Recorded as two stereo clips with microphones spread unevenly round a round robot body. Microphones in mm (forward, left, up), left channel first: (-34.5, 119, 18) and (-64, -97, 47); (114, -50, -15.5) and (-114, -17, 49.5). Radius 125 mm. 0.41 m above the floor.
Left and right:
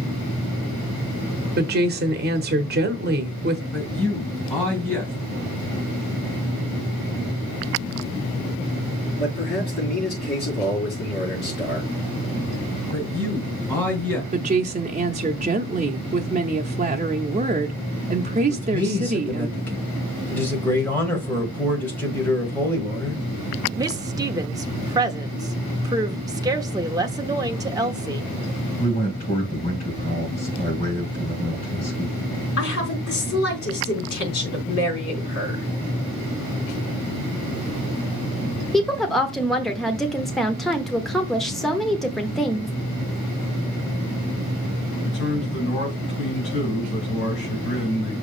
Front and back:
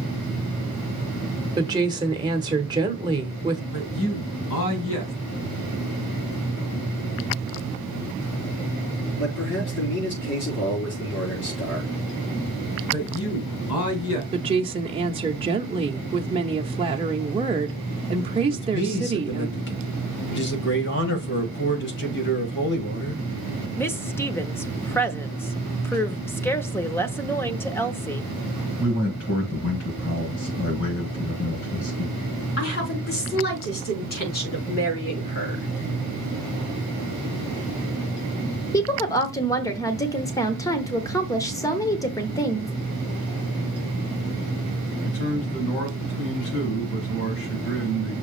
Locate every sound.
1.6 s a woman speaking: 105° right, 1.1 m
3.7 s a man speaking: straight ahead, 4 m
9.2 s a man speaking: 30° left, 5 m
12.9 s a man speaking: straight ahead, 4.5 m
14.3 s a woman speaking: 115° right, 0.8 m
18.5 s a man speaking: 5° left, 2 m
23.8 s a woman speaking: 25° right, 0.8 m
28.8 s a man speaking: 15° left, 5 m
32.6 s a woman speaking: 35° left, 4 m
38.7 s a woman speaking: 10° left, 0.9 m
45.0 s a man speaking: 45° left, 4 m